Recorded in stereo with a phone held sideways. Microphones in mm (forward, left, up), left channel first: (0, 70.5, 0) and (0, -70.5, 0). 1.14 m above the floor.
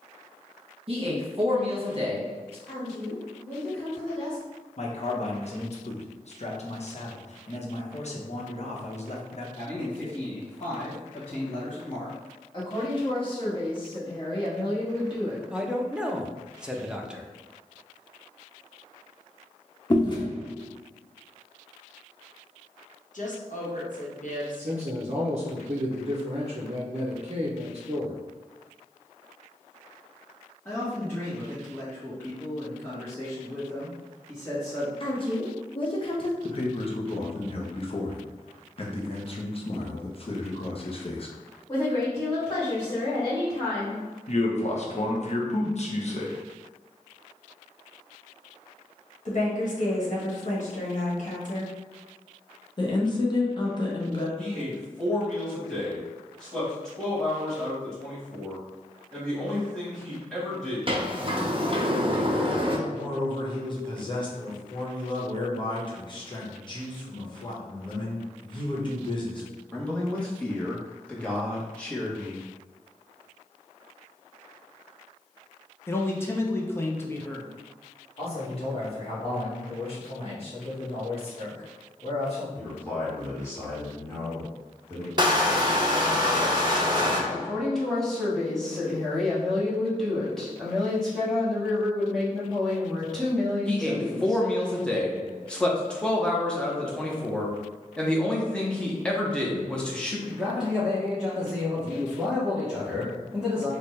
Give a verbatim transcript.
He ate four meals a day. And you? When you come to the desk? My carbine was in its boot, strapped to my saddle, and as my horse had wandered off, I was left without having in fifteen eighty-five obtained letters of marque. According to our surveys, said Harry, a million would do it. I don't know, said the doctor. Just over it, said Bibbs. Simpson has almost completed the differential magnetic cave next door. I often dream of intellectual people and conversation with them, he said suddenly. And you? Will you come to... The papers were brought and held before him, and the answering smile that flitted across his face. With a great deal of pleasure, sir, at any time. You have lost one of your boots, you say. The banker's gaze never flinched during that encounter. The incident of the embedded. He ate four meals a day, slept twelve hours out of the twenty-four, and the only thing he ever did. Moreover, he was possessed of a formula whereby to extract juice from a flattened lemon, he would do business. Trembling with fear, the god cheered me. It only timidly claimed to be heard. Also, he told Arthur how Balin, the worshipful knight, should live in always stir. Whereof shall he replied with a decided no. According to our surveys, said Harry, a million would do it. A million spent on the river would make Napoleon worth two million. He ate four meals a day, slept twelve hours out of the twenty-four, and the only thing he ever did was to shoot. The gravity of age and the zeal of youth rival each other in the design.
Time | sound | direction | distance
0.9 | a man speaking | 45° right (ahead or behind) | 1.2 m
2.7 | a woman speaking | 5° left (ahead or behind) | 1.6 m
4.8 | a man speaking | 50° left (ahead or behind) | 0.8 m
9.6 | a man speaking | 45° left (ahead or behind) | 1.3 m
12.5 | a woman speaking | 35° left (ahead or behind) | 1.3 m
15.5 | a man speaking | 5° right (ahead or behind) | 0.5 m
19.9 | chewing | 30° left (ahead or behind) | 0.8 m
23.1 | a woman speaking | 65° left (ahead or behind) | 1.0 m
24.6 | a man speaking | 50° right (ahead or behind) | 0.6 m
30.6 | a man speaking | 15° left (ahead or behind) | 1.0 m
35.0 | a woman speaking | 40° left (ahead or behind) | 0.7 m
36.4 | a man speaking | 45° left (ahead or behind) | 0.7 m
41.7 | a woman speaking | 35° left (ahead or behind) | 1.8 m
44.3 | a man speaking | 50° left (ahead or behind) | 0.8 m
49.2 | a woman speaking | 60° left (ahead or behind) | 1.3 m
52.8 | a woman speaking | 30° left (ahead or behind) | 0.9 m
54.4 | a man speaking | 5° left (ahead or behind) | 1.8 m
60.9 | a sliding door | 40° right (ahead or behind) | 0.5 m
62.9 | a man speaking | 35° left (ahead or behind) | 1.1 m
69.7 | a man speaking | 10° left (ahead or behind) | 0.9 m
75.9 | a man speaking | 15° left (ahead or behind) | 0.5 m
78.2 | a man speaking | 45° left (ahead or behind) | 1.7 m
82.6 | a man speaking | 20° left (ahead or behind) | 1.7 m
85.2 | crushing | 30° right (ahead or behind) | 0.7 m
87.3 | a woman speaking | 5° left (ahead or behind) | 1.2 m
93.7 | a man speaking | 5° left (ahead or behind) | 0.7 m
100.3 | a man speaking | centre (ahead or behind) | 0.9 m